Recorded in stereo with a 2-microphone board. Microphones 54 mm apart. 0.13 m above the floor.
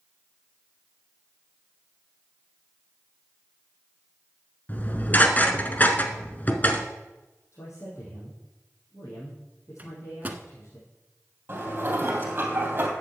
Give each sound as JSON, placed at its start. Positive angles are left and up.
{"t": 4.7, "sound": "dishes clattering", "side_deg": 35, "distance_m": 1.1}
{"t": 7.5, "sound": "a man speaking", "side_deg": 70, "distance_m": 4.5}
{"t": 9.8, "sound": "a microwave", "side_deg": -30, "distance_m": 1.0}
{"t": 11.5, "sound": "dishes clattering", "side_deg": -40, "distance_m": 3.0}